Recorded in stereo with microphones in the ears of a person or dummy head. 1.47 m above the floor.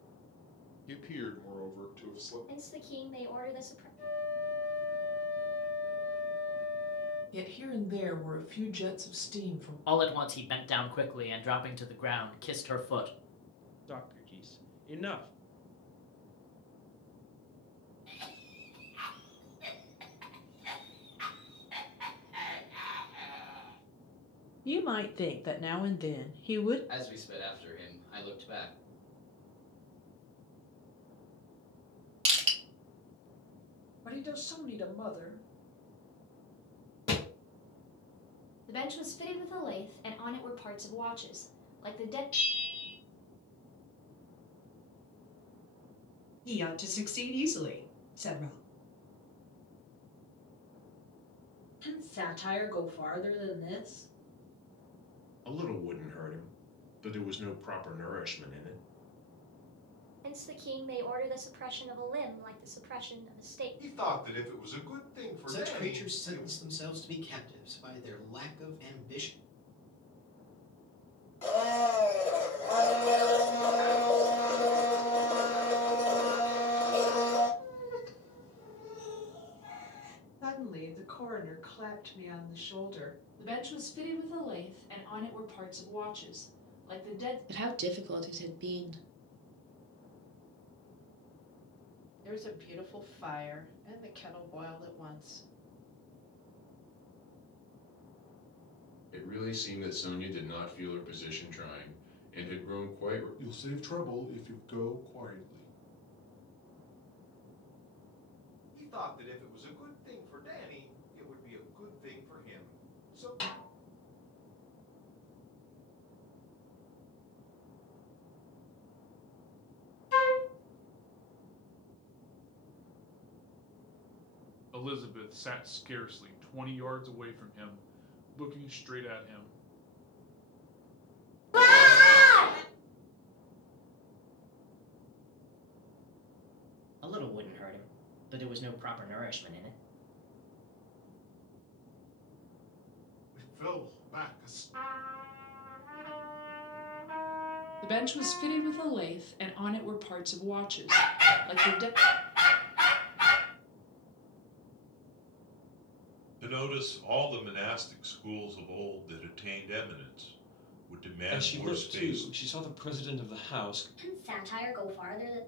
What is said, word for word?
He appeared, moreover, to have slipped. Hence the king may order the surprise. Yet here and there were a few jets of steam from... All at once he bent down quickly and, dropping to the ground, kissed her foot. Doctor Geese, enough. You might think that now and then he would... As we sped after him, I looked back. But he does so need a mother. The bench was fitted with a lathe, and on it were parts of watches, like the dead... He ought to succeed easily, said Ralph. Can satire go farther than this? A little wouldn't hurt him, but there was no proper nourishment in it. Hence the king may order the suppression of a limb like the suppression of a state. He thought that if it was a good thing for such many, creatures sentence themselves to be captives by their lack of ambition. Suddenly, the coroner clapped me on the shoulder. The bench was fitted with a lathe, and on it were parts of watches, like the dead... But how difficult it had been. There was a beautiful fire, and the kettle boiled at once. It really seemed that Sonia did not feel her position trying, and had grown quite... You'll save trouble if you go quietly. He thought that if it was a good thing for Danny, it would be a good thing for him. So... Elizabeth sat scarcely twenty yards away from him, looking straight at him. A little wouldn't hurt him, but there was no proper nourishment in it. We fell back a... The bench was fitted with a lathe, and on it were parts of watches, like the de- To notice all the monastic schools of old that attained eminence would demand As she more looked space. Too, she saw the president of the house. Can satire go farther than...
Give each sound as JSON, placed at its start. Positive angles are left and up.
{"t": 0.9, "sound": "a man speaking", "side_deg": 45, "distance_m": 0.5}
{"t": 2.5, "sound": "a woman speaking", "side_deg": 50, "distance_m": 1.8}
{"t": 4.0, "sound": "a flute", "side_deg": 0, "distance_m": 1.5}
{"t": 7.3, "sound": "a woman speaking", "side_deg": 50, "distance_m": 1.7}
{"t": 9.9, "sound": "a man speaking", "side_deg": 60, "distance_m": 0.8}
{"t": 13.9, "sound": "a man speaking", "side_deg": 5, "distance_m": 0.6}
{"t": 18.1, "sound": "a cough", "side_deg": -5, "distance_m": 1.6}
{"t": 24.6, "sound": "a woman speaking", "side_deg": 15, "distance_m": 0.5}
{"t": 26.9, "sound": "a man speaking", "side_deg": 45, "distance_m": 1.5}
{"t": 32.2, "sound": "crushing", "side_deg": -25, "distance_m": 0.6}
{"t": 34.0, "sound": "a man speaking", "side_deg": 15, "distance_m": 1.1}
{"t": 37.1, "sound": "a thud", "side_deg": 15, "distance_m": 2.0}
{"t": 38.7, "sound": "a woman speaking", "side_deg": 25, "distance_m": 1.1}
{"t": 42.3, "sound": "a bell", "side_deg": 35, "distance_m": 1.5}
{"t": 46.5, "sound": "a woman speaking", "side_deg": 45, "distance_m": 1.3}
{"t": 51.8, "sound": "a woman speaking", "side_deg": 45, "distance_m": 1.3}
{"t": 55.5, "sound": "a man speaking", "side_deg": 0, "distance_m": 1.0}
{"t": 60.2, "sound": "a woman speaking", "side_deg": -55, "distance_m": 0.7}
{"t": 63.8, "sound": "a man speaking", "side_deg": 5, "distance_m": 2.0}
{"t": 65.5, "sound": "a man speaking", "side_deg": 10, "distance_m": 1.8}
{"t": 71.4, "sound": "a blender", "side_deg": 30, "distance_m": 1.8}
{"t": 77.6, "sound": "laughter", "side_deg": 20, "distance_m": 1.7}
{"t": 80.4, "sound": "a woman speaking", "side_deg": 10, "distance_m": 2.0}
{"t": 83.4, "sound": "a woman speaking", "side_deg": 20, "distance_m": 1.7}
{"t": 87.5, "sound": "a woman speaking", "side_deg": -55, "distance_m": 0.6}
{"t": 92.2, "sound": "a woman speaking", "side_deg": 0, "distance_m": 2.0}
{"t": 99.1, "sound": "a man speaking", "side_deg": 45, "distance_m": 1.6}
{"t": 103.4, "sound": "a man speaking", "side_deg": 25, "distance_m": 1.2}
{"t": 108.7, "sound": "a man speaking", "side_deg": 5, "distance_m": 1.6}
{"t": 113.4, "sound": "a snare drum", "side_deg": 30, "distance_m": 1.4}
{"t": 120.1, "sound": "a flute", "side_deg": 65, "distance_m": 1.4}
{"t": 124.7, "sound": "a man speaking", "side_deg": -5, "distance_m": 0.6}
{"t": 131.5, "sound": "a scream", "side_deg": 45, "distance_m": 1.5}
{"t": 137.0, "sound": "a man speaking", "side_deg": -40, "distance_m": 0.6}
{"t": 143.3, "sound": "a man speaking", "side_deg": 30, "distance_m": 2.5}
{"t": 144.7, "sound": "a trumpet", "side_deg": -15, "distance_m": 1.4}
{"t": 147.8, "sound": "a woman speaking", "side_deg": 25, "distance_m": 0.8}
{"t": 150.9, "sound": "a dog barking", "side_deg": 15, "distance_m": 1.7}
{"t": 156.4, "sound": "a man speaking", "side_deg": -45, "distance_m": 1.1}
{"t": 161.3, "sound": "a man speaking", "side_deg": 25, "distance_m": 0.8}
{"t": 164.0, "sound": "a woman speaking", "side_deg": 35, "distance_m": 2.5}